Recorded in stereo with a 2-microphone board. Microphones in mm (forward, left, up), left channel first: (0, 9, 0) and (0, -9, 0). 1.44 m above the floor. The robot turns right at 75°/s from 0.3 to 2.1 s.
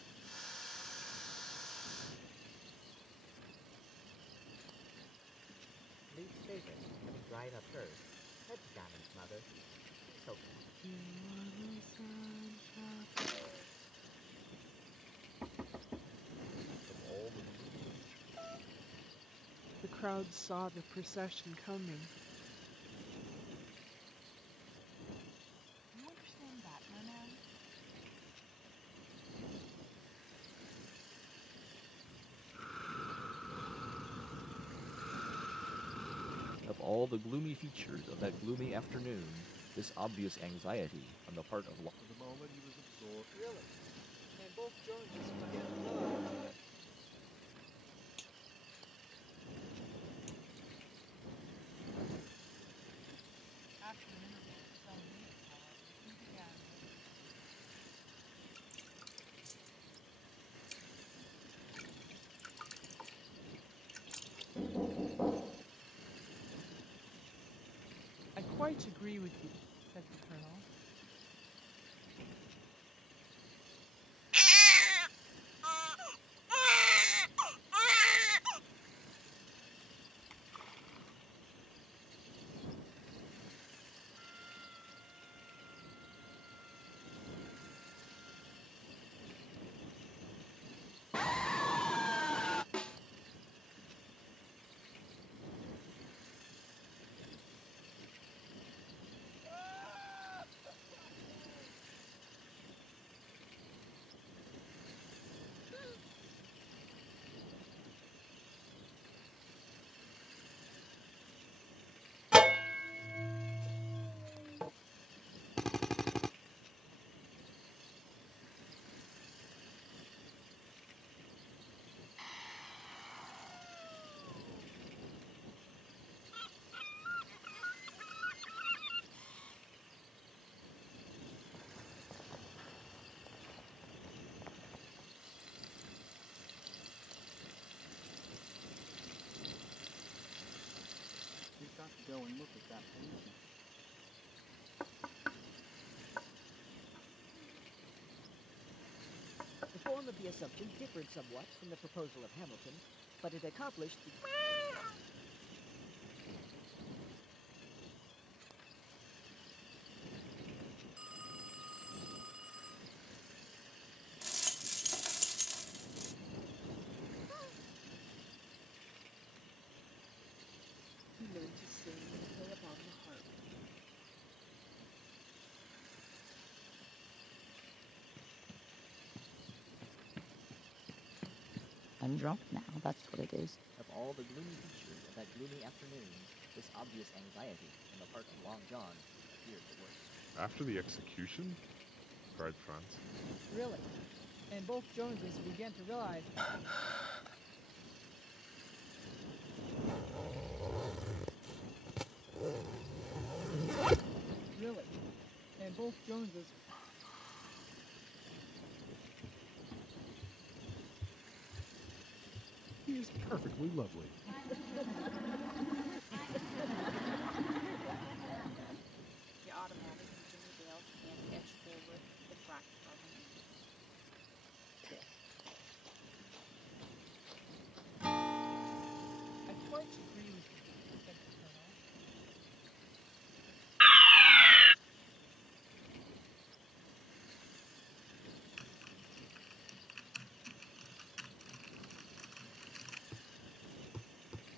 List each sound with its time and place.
6.1 s a man speaking: 35° left (ahead or behind)
10.6 s singing: 85° left
13.2 s a gunshot: 10° left (ahead or behind)
15.4 s knocking: 60° right (ahead or behind)
16.9 s a man speaking: 20° right (ahead or behind)
18.4 s a doorbell: 50° right (ahead or behind)
19.8 s a woman speaking: 30° right (ahead or behind)
25.9 s a woman speaking: 60° right (ahead or behind)
32.1 s breathing: 10° left (ahead or behind)
36.7 s a man speaking: 60° right (ahead or behind)
42.0 s a man speaking: 70° right (ahead or behind)
43.3 s a woman speaking: 5° left (ahead or behind)
45.1 s a microwave: 25° right (ahead or behind)
48.2 s a crack: 10° right (ahead or behind)
53.8 s a woman speaking: 65° right (ahead or behind)
58.5 s dripping: 15° left (ahead or behind)
64.5 s knocking: 15° left (ahead or behind)
68.4 s a woman speaking: 40° right (ahead or behind)
74.3 s a baby crying: 50° right (ahead or behind)
80.2 s a splash: 20° left (ahead or behind)
84.2 s a trumpet: 85° right
91.1 s a scream: 50° left (ahead or behind)
92.7 s a snare drum: 55° left (ahead or behind)
99.4 s crying: 60° right (ahead or behind)
105.7 s a squeak: 40° left (ahead or behind)
112.3 s a bell: 50° right (ahead or behind)
115.6 s a drill: 20° left (ahead or behind)
122.2 s a scream: 10° right (ahead or behind)
126.3 s a bird: 50° left (ahead or behind)
129.1 s a camera shutter: 75° left (ahead or behind)
131.5 s footsteps: 35° left (ahead or behind); by 135.1 s 60° left (ahead or behind)
135.2 s frying: 45° right (ahead or behind)
141.6 s a man speaking: 70° right (ahead or behind)
144.8 s knocking: 25° left (ahead or behind)
149.7 s a man speaking: 75° left (ahead or behind)
154.2 s a cat meowing: 5° left (ahead or behind)
161.0 s a phone ringing: 70° right (ahead or behind)
164.2 s a rattle: 5° right (ahead or behind)
167.3 s a squeak: 10° left (ahead or behind)
171.2 s a woman speaking: 90° right
178.2 s running footsteps: 20° right (ahead or behind); by 181.7 s 10° left (ahead or behind)
182.0 s a woman speaking: 5° left (ahead or behind)
183.8 s a man speaking: 40° right (ahead or behind)
190.3 s a man speaking: 70° right (ahead or behind)
193.5 s a woman speaking: 35° left (ahead or behind)
196.4 s breathing: 45° left (ahead or behind)
199.9 s a zipper: 15° right (ahead or behind)
204.6 s a woman speaking: 5° left (ahead or behind)
206.7 s breathing: 50° left (ahead or behind)
209.2 s a cupboard door: 60° left (ahead or behind)
212.9 s a man speaking: 35° left (ahead or behind)
214.2 s laughter: 60° left (ahead or behind)
216.1 s laughter: 10° right (ahead or behind)
219.4 s a woman speaking: 10° right (ahead or behind)
224.8 s footsteps: 30° right (ahead or behind); by 227.9 s 60° right (ahead or behind)
228.0 s a guitar: 80° right
229.5 s a woman speaking: 50° left (ahead or behind)
233.8 s a fire alarm: 50° right (ahead or behind)
238.6 s typing on a keyboard: 5° left (ahead or behind)
243.1 s a thud: 70° right (ahead or behind)